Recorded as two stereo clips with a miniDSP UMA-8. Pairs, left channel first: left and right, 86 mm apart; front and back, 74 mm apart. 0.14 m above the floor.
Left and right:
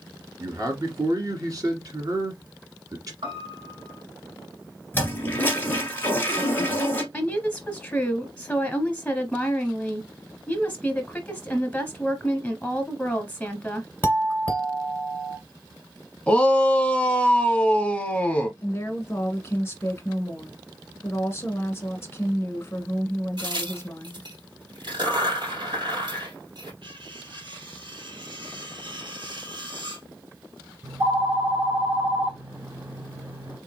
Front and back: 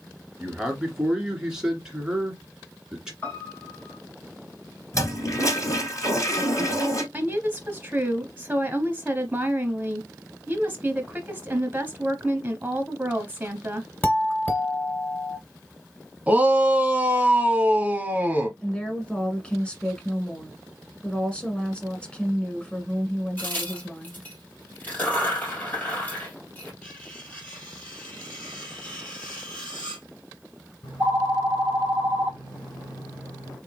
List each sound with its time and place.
0.4 s a man speaking: 105° right, 2 m
3.2 s a piano: 60° right, 2.5 m
4.9 s a toilet flushing: 30° left, 1.6 m
7.1 s a woman speaking: 150° left, 1.1 m
14.0 s a doorbell: 40° left, 2.0 m
16.3 s a shout: 145° left, 1.1 m
18.6 s a woman speaking: 65° left, 1.3 m
23.4 s a crack: 65° right, 3 m
26.8 s cutlery clinking: 75° right, 2.5 m
30.8 s a phone ringing: 20° right, 3 m